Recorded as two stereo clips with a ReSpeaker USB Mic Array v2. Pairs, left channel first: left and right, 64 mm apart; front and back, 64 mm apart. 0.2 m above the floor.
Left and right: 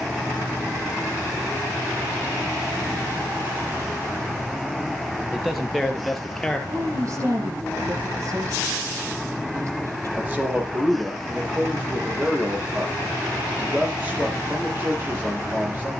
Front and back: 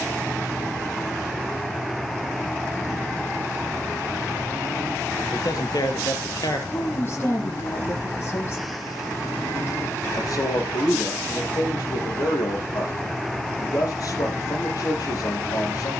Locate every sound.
5.3 s a man speaking: 5° right, 2.5 m; by 6.6 s 10° left, 3.5 m
6.7 s a woman speaking: 55° right, 8.5 m
10.2 s a man speaking: 25° right, 7.5 m